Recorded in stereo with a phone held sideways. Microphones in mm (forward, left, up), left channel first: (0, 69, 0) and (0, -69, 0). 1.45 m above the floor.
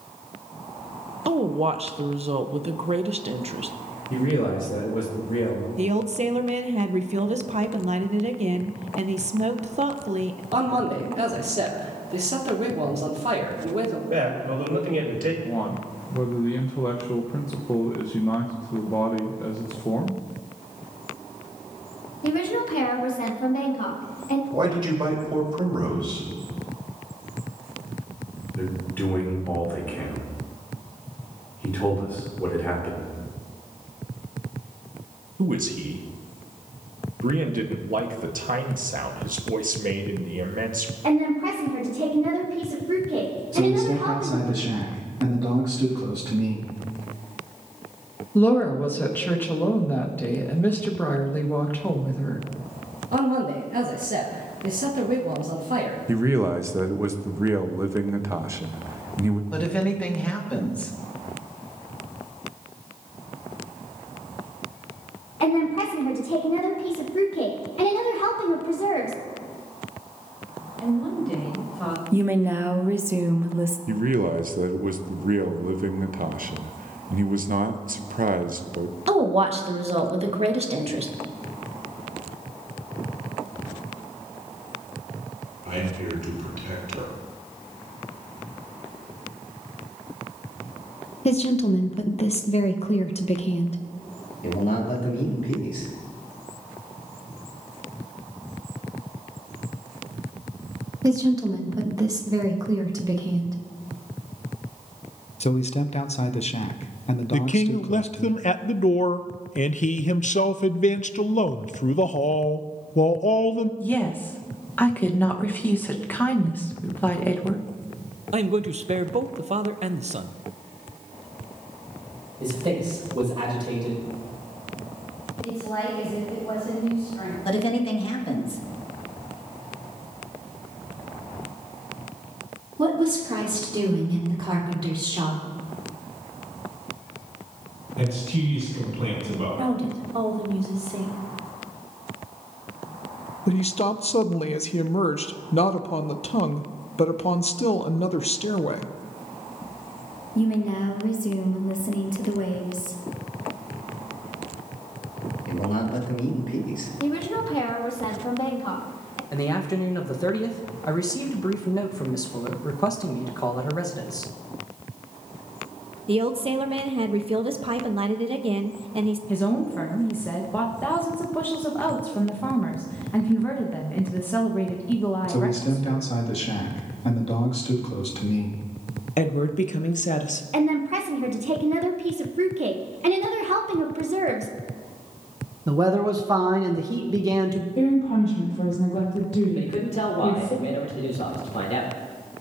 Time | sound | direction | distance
1.2 | a woman speaking | 50° right (ahead or behind) | 0.9 m
4.1 | a man speaking | 70° left (ahead or behind) | 3 m
5.8 | a woman speaking | 55° right (ahead or behind) | 0.9 m
10.5 | a man speaking | 50° right (ahead or behind) | 2 m
14.1 | a man speaking | 85° right | 3.5 m
15.4 | a man speaking | 25° left (ahead or behind) | 1.0 m
22.2 | a woman speaking | 75° left (ahead or behind) | 2 m
24.5 | a man speaking | 35° right (ahead or behind) | 4 m
28.6 | a man speaking | 15° left (ahead or behind) | 4 m
35.4 | a man speaking | 80° right | 1.3 m
41.0 | a woman speaking | 45° right (ahead or behind) | 2.5 m
43.5 | a man speaking | 30° right (ahead or behind) | 2 m
48.4 | a woman speaking | 15° left (ahead or behind) | 1.7 m
53.1 | a man speaking | 85° right | 1.6 m
56.1 | a man speaking | 20° right (ahead or behind) | 1.0 m
59.5 | a woman speaking | 10° left (ahead or behind) | 1.6 m
65.4 | a woman speaking | 45° left (ahead or behind) | 4 m
70.8 | a woman speaking | centre (ahead or behind) | 6 m
72.1 | a woman speaking | 15° right (ahead or behind) | 1.2 m
73.9 | a man speaking | 80° right | 0.9 m
79.1 | a woman speaking | 45° right (ahead or behind) | 1.6 m
85.7 | a man speaking | 70° right (ahead or behind) | 4 m
91.2 | a woman speaking | 50° left (ahead or behind) | 1.0 m
94.4 | a man speaking | 90° left | 3 m
101.0 | a woman speaking | 25° right (ahead or behind) | 1.4 m
105.4 | a man speaking | 50° left (ahead or behind) | 0.6 m
107.3 | a man speaking | 60° left (ahead or behind) | 0.5 m
113.8 | a woman speaking | 15° left (ahead or behind) | 1.2 m
118.3 | a man speaking | 55° right (ahead or behind) | 0.7 m
122.4 | a man speaking | 35° right (ahead or behind) | 6 m
125.4 | a woman speaking | 25° left (ahead or behind) | 5.5 m
127.5 | a woman speaking | 40° left (ahead or behind) | 2.0 m
132.8 | a woman speaking | 35° right (ahead or behind) | 4 m
138.0 | a man speaking | 50° right (ahead or behind) | 6 m
139.6 | a woman speaking | 50° right (ahead or behind) | 2.5 m
143.5 | a woman speaking | 50° left (ahead or behind) | 0.6 m
150.3 | a woman speaking | 70° left (ahead or behind) | 1.5 m
155.5 | a man speaking | 75° left (ahead or behind) | 2 m
157.0 | a woman speaking | 40° left (ahead or behind) | 2.5 m
159.3 | a man speaking | 25° left (ahead or behind) | 1.3 m
166.1 | a woman speaking | 40° right (ahead or behind) | 0.9 m
169.3 | a woman speaking | 15° left (ahead or behind) | 1.3 m
175.3 | a man speaking | 45° left (ahead or behind) | 2 m
179.2 | a woman speaking | 60° left (ahead or behind) | 0.9 m
180.5 | a woman speaking | 55° right (ahead or behind) | 0.9 m
185.7 | a man speaking | 25° right (ahead or behind) | 1.0 m
187.8 | a woman speaking | 50° left (ahead or behind) | 4.5 m
189.6 | a man speaking | 55° left (ahead or behind) | 4.5 m